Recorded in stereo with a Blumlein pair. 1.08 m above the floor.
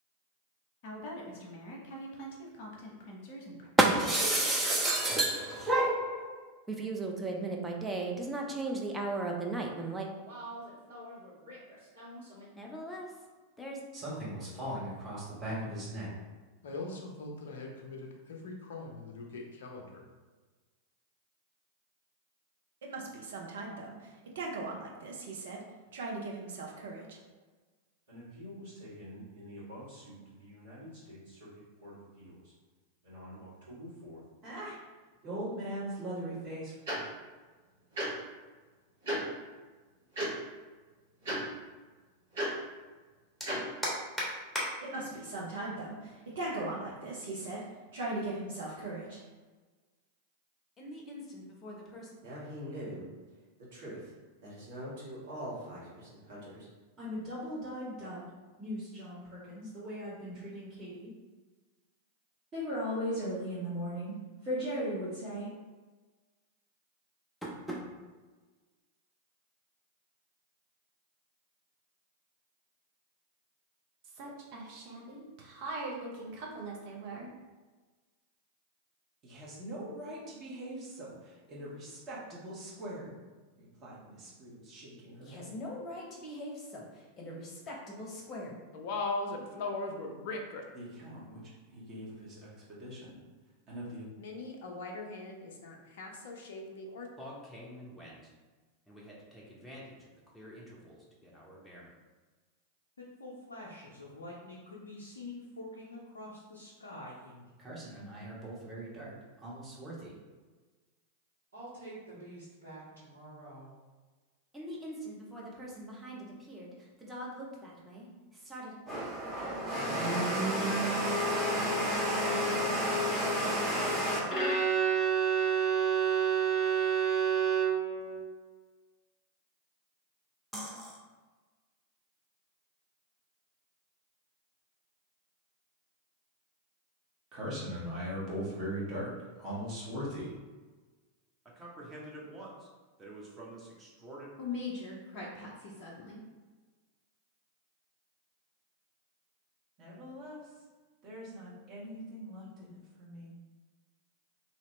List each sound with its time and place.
0.8 s a woman speaking: 50° left, 0.8 m
3.8 s breaking glass: 10° right, 0.6 m
6.7 s a woman speaking: 10° right, 0.5 m
10.2 s a woman speaking: 70° right, 1.6 m
12.6 s a woman speaking: 10° left, 0.6 m
13.9 s a man speaking: 25° right, 1.8 m
16.6 s a man speaking: 60° left, 0.6 m
22.8 s a woman speaking: 60° right, 0.6 m
28.1 s a man speaking: 70° right, 1.9 m
34.4 s a woman speaking: 35° right, 1.8 m
36.9 s ticking: 65° right, 1.6 m
43.4 s a clap: 5° left, 1.0 m
44.8 s a woman speaking: 65° right, 0.8 m
50.8 s a woman speaking: 25° left, 0.8 m
52.2 s a man speaking: 55° right, 1.7 m
57.0 s a woman speaking: 35° right, 1.8 m
62.5 s a woman speaking: 35° right, 1.4 m
67.4 s tapping: straight ahead, 0.5 m
74.0 s a woman speaking: 45° right, 0.8 m
79.2 s a woman speaking: 30° right, 1.3 m
85.2 s a woman speaking: 30° left, 0.9 m
88.7 s a woman speaking: 45° left, 0.5 m
90.7 s a man speaking: 30° right, 1.4 m
94.2 s a woman speaking: 55° left, 0.5 m
97.2 s a man speaking: 5° left, 0.8 m
103.0 s a man speaking: 70° left, 0.6 m
107.6 s a man speaking: 15° right, 1.2 m
111.5 s a woman speaking: 65° right, 1.9 m
114.5 s a woman speaking: 10° right, 0.9 m
118.9 s a blender: 10° right, 1.1 m
124.3 s a violin: 20° left, 0.9 m
130.5 s cutlery clinking: straight ahead, 0.9 m
137.3 s a man speaking: 35° right, 1.4 m
141.4 s a man speaking: 20° right, 1.0 m
144.4 s a woman speaking: 40° left, 0.5 m
149.8 s a woman speaking: 35° right, 1.3 m